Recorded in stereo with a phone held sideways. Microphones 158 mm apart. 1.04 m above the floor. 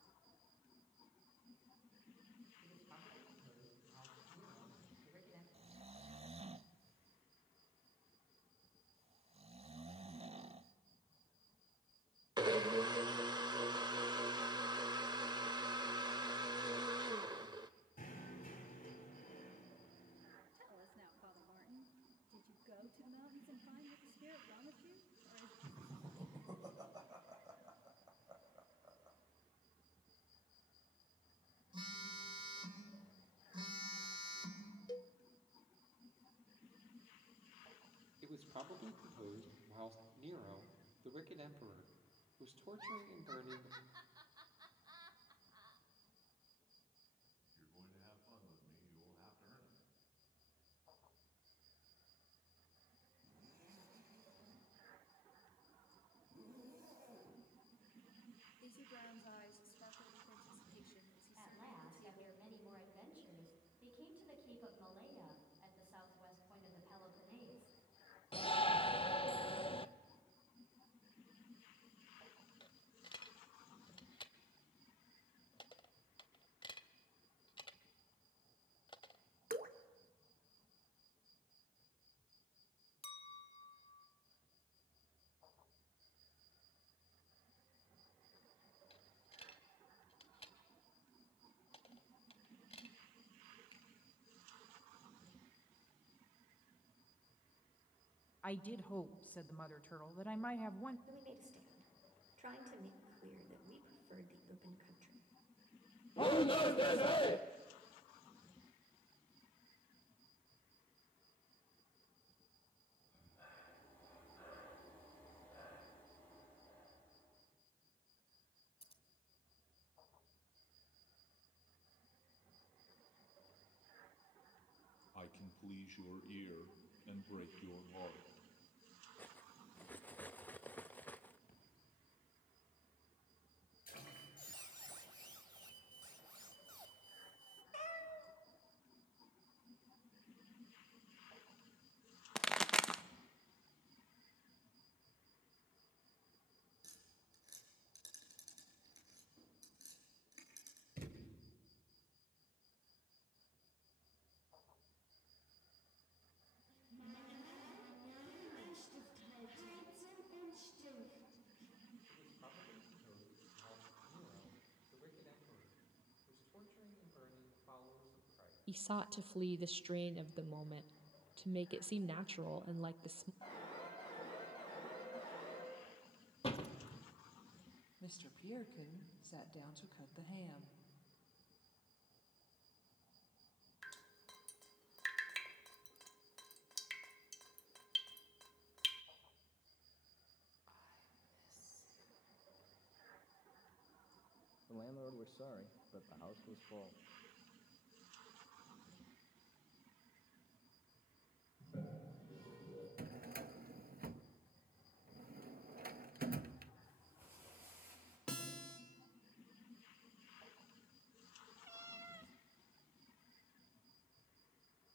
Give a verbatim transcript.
It was probably composed whilst Nero, the wicked emperor, was torturing and burning. You're going to have fun with me, you will have to earn it. Daisy Brown's eyes sparkled with anticipation as he At last, after many more adventures, they came to the Cape of Malea at the southwest point of the Peloponnese. I did hope, said the mother turtle, that I might have one. Then we made a stand, trying to make clear that we preferred the open country. I can please your ear and break your heart. He sought to flee the strain of the moment, to make it seem natural and like the sm- Mister Pierrekin sat down to cut the ham. The landlord was sorry, but the house was full.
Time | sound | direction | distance
2.6 | a man speaking | 10° right (ahead or behind) | 7.5 m
5.5 | snoring | 40° right (ahead or behind) | 0.6 m
12.4 | a blender | 30° right (ahead or behind) | 1.0 m
18.0 | knocking | 65° left (ahead or behind) | 3 m
20.6 | a woman speaking | 70° right (ahead or behind) | 1.9 m
25.6 | laughter | 25° right (ahead or behind) | 5 m
31.7 | a phone buzzing | 30° right (ahead or behind) | 4 m
34.9 | a cowbell | 25° left (ahead or behind) | 0.6 m
38.2 | a man speaking | 40° right (ahead or behind) | 2.5 m
42.8 | a giggle | 25° right (ahead or behind) | 1.5 m
47.4 | a man speaking | 15° right (ahead or behind) | 6 m
53.2 | a zipper | 75° right (ahead or behind) | 7 m
58.6 | a woman speaking | 75° left (ahead or behind) | 1.9 m
61.4 | a woman speaking | 10° right (ahead or behind) | 7.5 m
68.3 | a shout | 35° left (ahead or behind) | 1.0 m
72.6 | a dropped coin | 35° left (ahead or behind) | 0.9 m
79.5 | dripping | 70° right (ahead or behind) | 1.1 m
83.0 | a clink | 40° left (ahead or behind) | 1.2 m
88.9 | a dropped coin | 40° left (ahead or behind) | 1.6 m
93.7 | a finger snap | 35° left (ahead or behind) | 4 m
98.4 | a woman speaking | 10° left (ahead or behind) | 1.3 m
101.1 | a woman speaking | 55° right (ahead or behind) | 4.5 m
106.2 | a shout | 35° left (ahead or behind) | 0.8 m
113.0 | breathing | 15° left (ahead or behind) | 9 m
118.8 | scissors | 40° left (ahead or behind) | 2 m
125.1 | a man speaking | 55° left (ahead or behind) | 2.0 m
129.2 | cutlery clinking | 10° left (ahead or behind) | 0.6 m
131.5 | a splash | 70° left (ahead or behind) | 8 m
134.0 | a squeak | 30° right (ahead or behind) | 2.5 m
137.7 | a cat meowing | 50° left (ahead or behind) | 1.5 m
142.3 | a pop | 5° left (ahead or behind) | 0.6 m
146.8 | tapping | 25° right (ahead or behind) | 4 m
151.0 | a thud | 75° right (ahead or behind) | 3 m
156.7 | a cupboard door | 45° right (ahead or behind) | 7.5 m
162.1 | a man speaking | 15° left (ahead or behind) | 6 m
168.7 | a woman speaking | 40° right (ahead or behind) | 0.9 m
173.4 | an alarm | 30° left (ahead or behind) | 10 m
176.4 | a door slam | 40° left (ahead or behind) | 1.4 m
178.0 | a woman speaking | 30° left (ahead or behind) | 1.9 m
183.8 | dripping | centre (ahead or behind) | 0.9 m
190.7 | whispering | 25° right (ahead or behind) | 5 m
194.7 | a man speaking | 25° left (ahead or behind) | 0.8 m
201.6 | a toilet flushing | 30° left (ahead or behind) | 7 m
203.0 | a drawer | 75° right (ahead or behind) | 0.7 m
206.8 | crumpling | 10° right (ahead or behind) | 10 m
208.3 | a guitar | 5° left (ahead or behind) | 4 m
211.6 | a cat meowing | 15° right (ahead or behind) | 0.8 m